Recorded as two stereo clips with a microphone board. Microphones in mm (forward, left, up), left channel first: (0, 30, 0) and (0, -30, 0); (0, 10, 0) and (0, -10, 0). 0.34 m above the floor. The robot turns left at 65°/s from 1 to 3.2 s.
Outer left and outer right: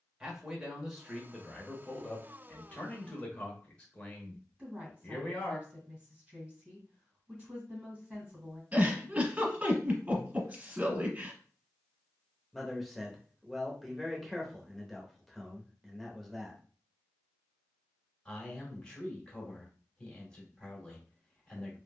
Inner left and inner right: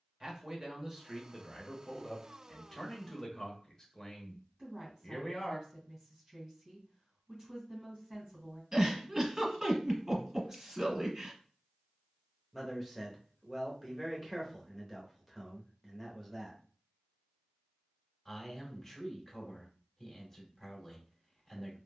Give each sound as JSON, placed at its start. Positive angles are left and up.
{"t": 0.2, "sound": "a man speaking", "side_deg": -10, "distance_m": 0.9}
{"t": 4.6, "sound": "a woman speaking", "side_deg": -25, "distance_m": 2.0}
{"t": 8.7, "sound": "a giggle", "side_deg": -25, "distance_m": 1.5}
{"t": 12.5, "sound": "a man speaking", "side_deg": 0, "distance_m": 0.8}
{"t": 18.2, "sound": "a man speaking", "side_deg": 15, "distance_m": 1.7}